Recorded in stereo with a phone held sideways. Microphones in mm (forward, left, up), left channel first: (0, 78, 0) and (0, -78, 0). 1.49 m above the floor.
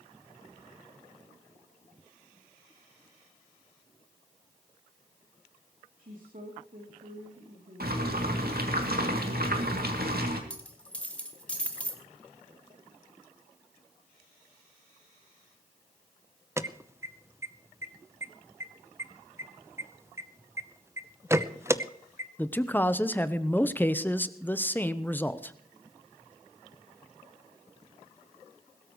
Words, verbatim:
She soaked the fruit in the The two causes have in most cases the same result.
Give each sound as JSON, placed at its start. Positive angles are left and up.
{"t": 6.0, "sound": "a woman speaking", "side_deg": -60, "distance_m": 3.0}
{"t": 7.8, "sound": "boiling", "side_deg": -80, "distance_m": 2.5}
{"t": 10.5, "sound": "a dropped coin", "side_deg": 5, "distance_m": 1.7}
{"t": 16.6, "sound": "an alarm", "side_deg": -15, "distance_m": 0.8}
{"t": 22.4, "sound": "a man speaking", "side_deg": 10, "distance_m": 0.8}